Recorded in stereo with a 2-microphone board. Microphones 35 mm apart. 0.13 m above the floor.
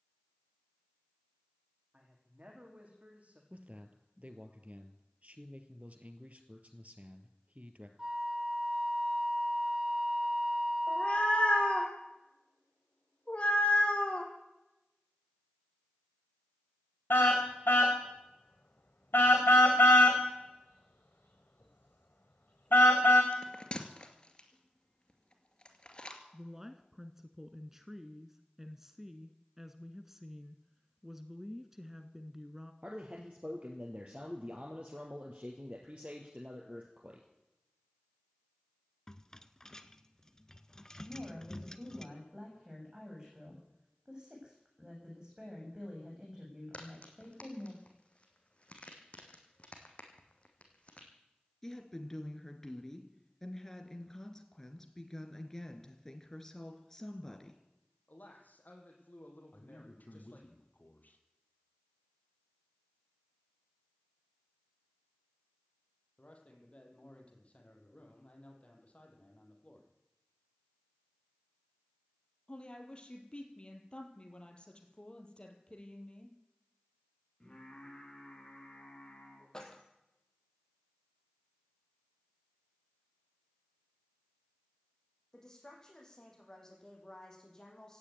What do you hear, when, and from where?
1.9 s a man speaking: 45° right (ahead or behind), 5.5 m
3.5 s a man speaking: 45° right (ahead or behind), 2 m
8.0 s a flute: 25° right (ahead or behind), 4 m
10.9 s a cat meowing: 35° left (ahead or behind), 3.5 m
17.1 s a car horn: 85° left, 4 m
23.3 s a bell: 30° left (ahead or behind), 2.5 m
26.3 s a woman speaking: 10° right (ahead or behind), 1.1 m
32.8 s a man speaking: 40° right (ahead or behind), 2.5 m
39.1 s a rattle: 20° left (ahead or behind), 0.8 m
41.1 s a woman speaking: 25° right (ahead or behind), 7 m
46.7 s a crack: 35° left (ahead or behind), 3 m
51.6 s a woman speaking: 10° left (ahead or behind), 2.5 m
58.1 s a man speaking: 55° left (ahead or behind), 5 m
59.5 s a man speaking: 55° left (ahead or behind), 3.5 m
66.2 s a man speaking: 35° left (ahead or behind), 3.5 m
72.5 s a woman speaking: 30° left (ahead or behind), 3.5 m
77.4 s singing: 15° left (ahead or behind), 8 m
79.5 s keys jangling: 20° left (ahead or behind), 2.5 m
85.3 s a woman speaking: 15° left (ahead or behind), 6 m